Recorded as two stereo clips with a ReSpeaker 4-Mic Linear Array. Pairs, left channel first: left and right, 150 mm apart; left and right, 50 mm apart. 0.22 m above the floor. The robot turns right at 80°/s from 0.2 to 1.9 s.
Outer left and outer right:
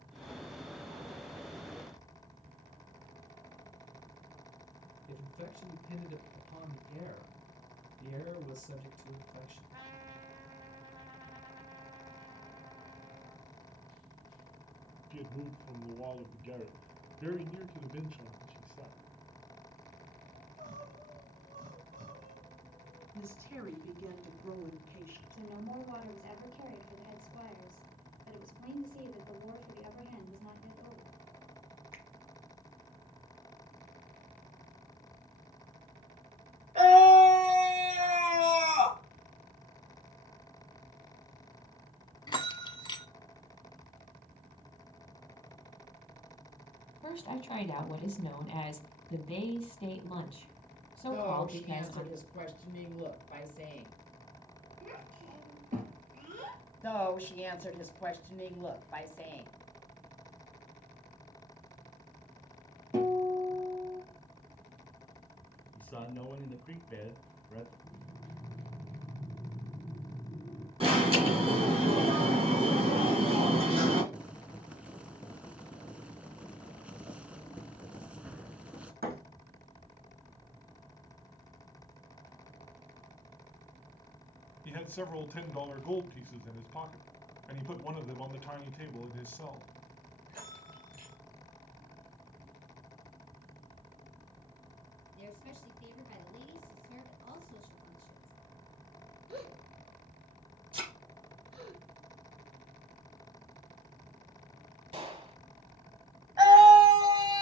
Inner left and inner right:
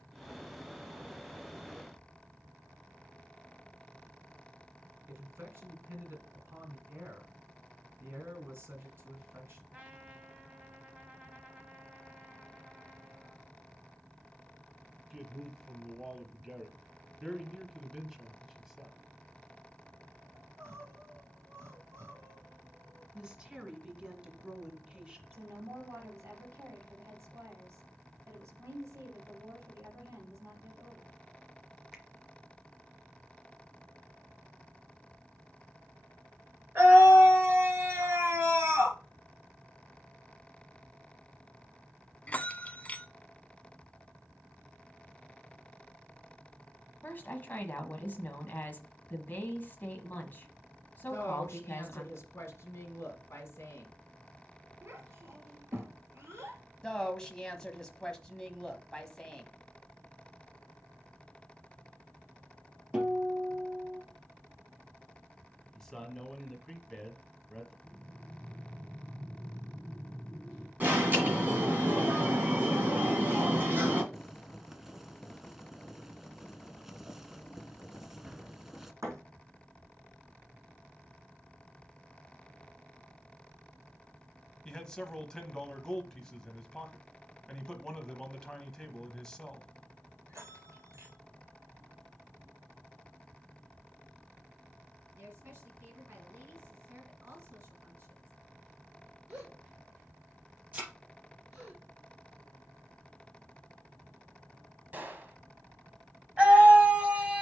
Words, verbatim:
If affection depended upon the air, the air was subject to affection. She had moved from the wall of the garret, very near to the bench on which he sat. Miss Terry began to grow impatient. So no more water was ever carried for the head squires, but it was plain to see that the war for the upper hand was not yet over. First, I tried out what is known as the Bay State Lunch, so oh, called because answered his questioning look by saying, So she answered his questioning look by saying, He saw no one in the creek bed, or at the He had several ten-dollar gold pieces in his pocket, and he put one of them on the tiny table in his cell. They're especially favored by the ladies to serve at all social functions.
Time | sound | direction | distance
5.1 | a man speaking | 50° right (ahead or behind) | 2.5 m
9.7 | a trumpet | 20° right (ahead or behind) | 1.7 m
15.1 | a man speaking | 10° right (ahead or behind) | 0.9 m
20.3 | crying | 60° right (ahead or behind) | 2.5 m
23.1 | a woman speaking | 15° right (ahead or behind) | 2 m
25.3 | a woman speaking | 60° right (ahead or behind) | 4.5 m
31.9 | a finger snap | 15° right (ahead or behind) | 1.2 m
36.8 | a scream | 50° right (ahead or behind) | 3 m
42.3 | a bell | 30° left (ahead or behind) | 0.6 m
47.0 | a woman speaking | 40° left (ahead or behind) | 1.2 m
51.1 | a woman speaking | 55° left (ahead or behind) | 1.6 m
54.8 | a child speaking | 55° right (ahead or behind) | 3 m
56.8 | a woman speaking | 15° left (ahead or behind) | 1.2 m
62.9 | a guitar | 20° right (ahead or behind) | 1.9 m
65.7 | a man speaking | 10° left (ahead or behind) | 1.3 m
67.8 | breathing | 25° left (ahead or behind) | 1.1 m
70.8 | an alarm | 35° right (ahead or behind) | 2.5 m
74.1 | boiling | 10° right (ahead or behind) | 0.6 m
79.0 | a thud | 80° right | 3 m
84.7 | a man speaking | 15° left (ahead or behind) | 1.0 m
90.3 | a bell | 65° right (ahead or behind) | 3.5 m
95.2 | a woman speaking | 45° right (ahead or behind) | 2.5 m
99.3 | a gasp | 35° right (ahead or behind) | 4 m
100.7 | a thud | 30° right (ahead or behind) | 3.5 m
104.9 | a gunshot | 35° right (ahead or behind) | 1.2 m
106.4 | a scream | 25° right (ahead or behind) | 1.7 m